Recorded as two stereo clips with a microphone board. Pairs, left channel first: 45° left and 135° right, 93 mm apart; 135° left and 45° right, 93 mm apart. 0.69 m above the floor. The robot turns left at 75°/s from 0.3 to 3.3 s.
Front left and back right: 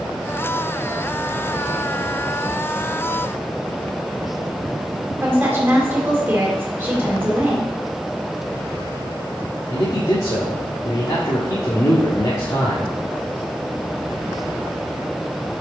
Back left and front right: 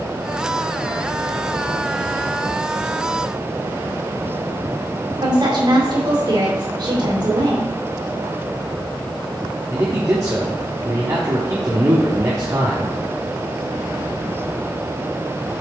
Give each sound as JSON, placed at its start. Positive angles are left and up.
{"t": 5.2, "sound": "a woman speaking", "azimuth_deg": -70, "distance_m": 2.0}
{"t": 9.7, "sound": "a man speaking", "azimuth_deg": 5, "distance_m": 1.3}